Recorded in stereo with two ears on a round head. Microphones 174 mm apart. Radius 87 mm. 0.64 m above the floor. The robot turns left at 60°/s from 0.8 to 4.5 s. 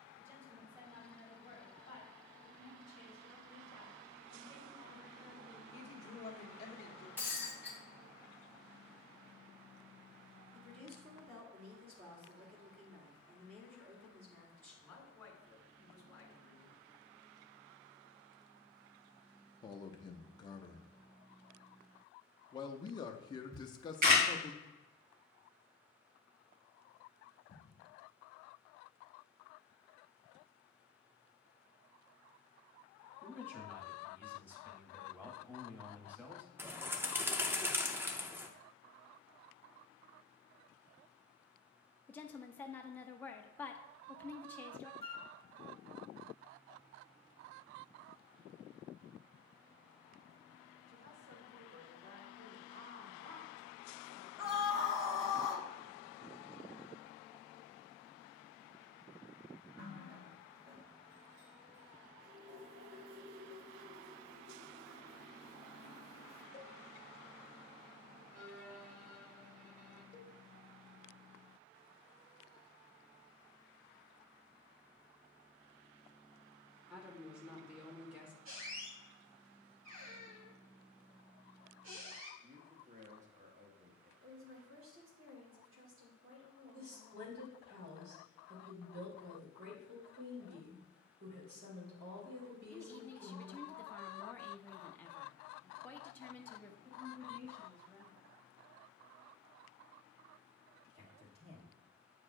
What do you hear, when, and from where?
0.2 s a woman speaking: 165° right, 3 m; by 5.6 s 30° right, 3 m
5.7 s a woman speaking: 30° left (ahead or behind), 1.8 m
7.2 s breaking glass: 10° right (ahead or behind), 2.5 m
10.5 s a woman speaking: 50° right (ahead or behind), 2 m
14.8 s a man speaking: 15° left (ahead or behind), 2.5 m
19.6 s a man speaking: 20° left (ahead or behind), 0.7 m
23.5 s a camera shutter: 45° right (ahead or behind), 3 m
27.5 s an explosion: 35° left (ahead or behind), 0.8 m
33.2 s a man speaking: 10° right (ahead or behind), 1.5 m
36.6 s a bird: 10° right (ahead or behind), 0.5 m
42.1 s a woman speaking: 10° left (ahead or behind), 0.6 m
45.0 s a flute: 30° left (ahead or behind), 0.8 m
50.9 s a woman speaking: 60° right (ahead or behind), 1.9 m
52.7 s a woman speaking: 60° right (ahead or behind), 2.5 m
54.4 s a scream: centre (ahead or behind), 1.9 m
59.8 s a running tap: 55° right (ahead or behind), 1.4 m
66.5 s a cowbell: 20° left (ahead or behind), 0.8 m
68.3 s a violin: 40° right (ahead or behind), 1.8 m
70.1 s a cowbell: 25° left (ahead or behind), 0.6 m
76.9 s a woman speaking: 5° right (ahead or behind), 1.5 m
78.5 s a squeak: 75° right (ahead or behind), 1.4 m
82.4 s a man speaking: 40° right (ahead or behind), 1.0 m
84.2 s a woman speaking: 70° right (ahead or behind), 1.8 m
86.7 s a woman speaking: 55° right (ahead or behind), 3 m
92.7 s a woman speaking: 10° left (ahead or behind), 0.7 m
96.8 s a woman speaking: 15° right (ahead or behind), 1.7 m
100.9 s a man speaking: 35° right (ahead or behind), 1.5 m